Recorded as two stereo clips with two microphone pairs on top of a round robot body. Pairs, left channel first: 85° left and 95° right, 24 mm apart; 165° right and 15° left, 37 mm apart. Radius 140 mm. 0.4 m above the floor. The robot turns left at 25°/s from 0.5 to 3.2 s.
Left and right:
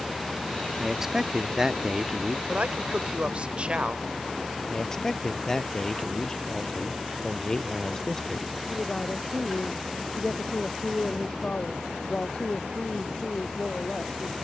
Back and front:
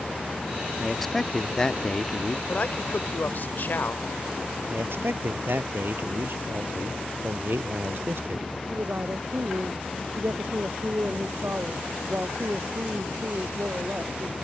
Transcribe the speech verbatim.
I expected that day to reach But I can cook you up some chow. I expected that day to reach Alton from the Eight Miles district. Kindergarten two is you get between a two and an eight dollars, while two is three, two is more or less.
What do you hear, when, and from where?
0.8 s a man speaking: 50° right; by 2.4 s 90° right
2.5 s a man speaking: 110° right; by 4.1 s 130° right
4.7 s a man speaking: 15° left
8.7 s a woman speaking: 40° left